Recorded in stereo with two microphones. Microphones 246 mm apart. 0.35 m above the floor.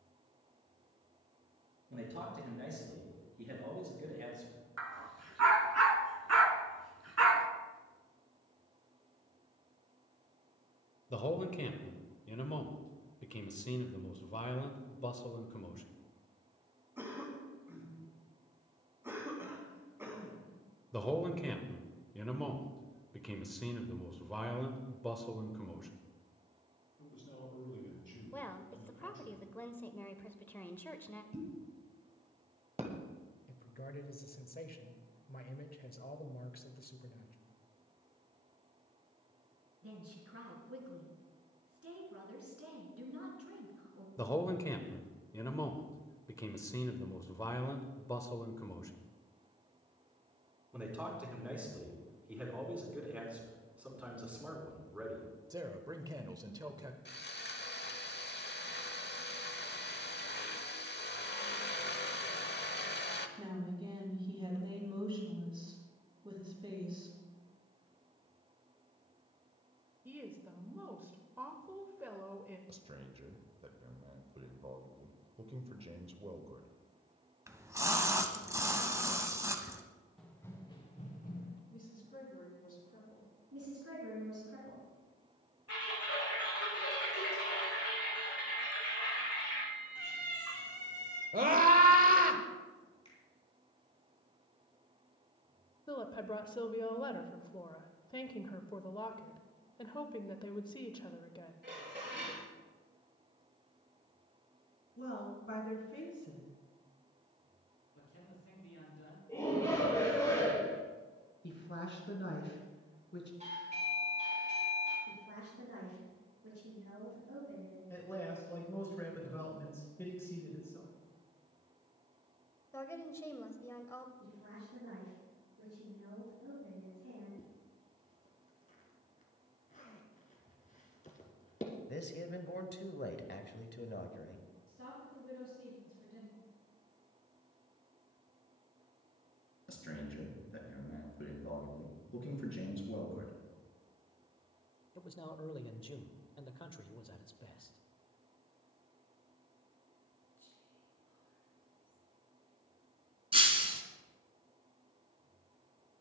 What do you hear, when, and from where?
1.9 s a man speaking: 50° right (ahead or behind), 5 m; by 4.6 s 30° right (ahead or behind), 4.5 m
4.8 s a dog barking: 85° right, 1.0 m
11.1 s a man speaking: 30° left (ahead or behind), 1.1 m
17.0 s a cough: 10° right (ahead or behind), 3.5 m
20.9 s a man speaking: centre (ahead or behind), 1.0 m
27.0 s a man speaking: 50° left (ahead or behind), 3.5 m
28.3 s a woman speaking: 10° left (ahead or behind), 0.9 m
31.3 s a pop: 25° right (ahead or behind), 1.8 m
33.5 s a man speaking: 40° left (ahead or behind), 1.2 m
39.8 s a woman speaking: 75° right (ahead or behind), 4 m
44.2 s a man speaking: 15° left (ahead or behind), 0.9 m
50.7 s a man speaking: 5° right (ahead or behind), 4 m
55.5 s a man speaking: 15° right (ahead or behind), 1.0 m
57.0 s sawing: 45° left (ahead or behind), 0.8 m
63.4 s a woman speaking: 20° right (ahead or behind), 3.5 m
70.0 s a woman speaking: 10° right (ahead or behind), 0.9 m
72.7 s a man speaking: 25° right (ahead or behind), 1.1 m
77.5 s a splash: 10° right (ahead or behind), 0.9 m
80.2 s running footsteps: centre (ahead or behind), 2 m; by 81.6 s 40° left (ahead or behind), 2.5 m
81.7 s a woman speaking: 35° left (ahead or behind), 5 m
83.5 s a woman speaking: 75° right (ahead or behind), 4.5 m
85.7 s typing on a keyboard: 75° left (ahead or behind), 5.5 m
90.0 s a cat meowing: 20° left (ahead or behind), 3 m
91.3 s a scream: 35° right (ahead or behind), 1.2 m
93.0 s a finger snap: 25° left (ahead or behind), 4 m
95.9 s a woman speaking: 20° left (ahead or behind), 0.9 m
101.6 s dishes clattering: 45° right (ahead or behind), 5 m
105.0 s a woman speaking: 50° left (ahead or behind), 3 m
108.0 s a man speaking: 75° left (ahead or behind), 6 m
109.3 s a shout: 15° left (ahead or behind), 6 m
111.4 s a woman speaking: 45° left (ahead or behind), 3 m
113.4 s a doorbell: 30° right (ahead or behind), 5 m
115.1 s a woman speaking: 75° right (ahead or behind), 7 m
117.9 s a man speaking: 10° left (ahead or behind), 4 m
122.7 s a woman speaking: 10° left (ahead or behind), 1.2 m
124.2 s a woman speaking: 80° right, 6.5 m
127.4 s a zipper: 30° left (ahead or behind), 1.8 m
131.9 s a man speaking: 45° left (ahead or behind), 1.4 m
134.7 s a woman speaking: 65° right (ahead or behind), 3 m
139.7 s a man speaking: 55° left (ahead or behind), 4.5 m
144.9 s a man speaking: 20° left (ahead or behind), 0.9 m
150.4 s whispering: 10° left (ahead or behind), 4.5 m
153.3 s breaking glass: 20° right (ahead or behind), 1.2 m